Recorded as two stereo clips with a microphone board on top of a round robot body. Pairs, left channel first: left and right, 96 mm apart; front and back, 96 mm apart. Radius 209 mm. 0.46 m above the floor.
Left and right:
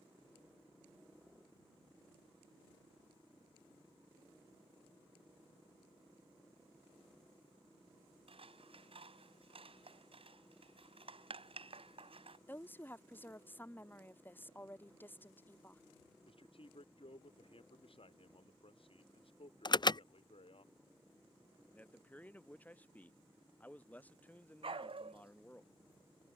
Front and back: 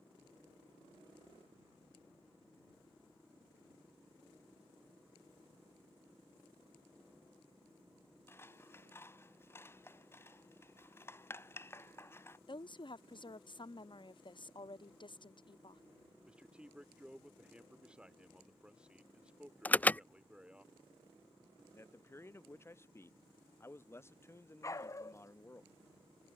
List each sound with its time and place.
8.3 s scissors: 70° right
12.5 s a woman speaking: 25° left
16.2 s a man speaking: 100° left
19.6 s an alarm: 70° left
21.7 s a man speaking: 30° left
24.6 s a dog barking: 60° right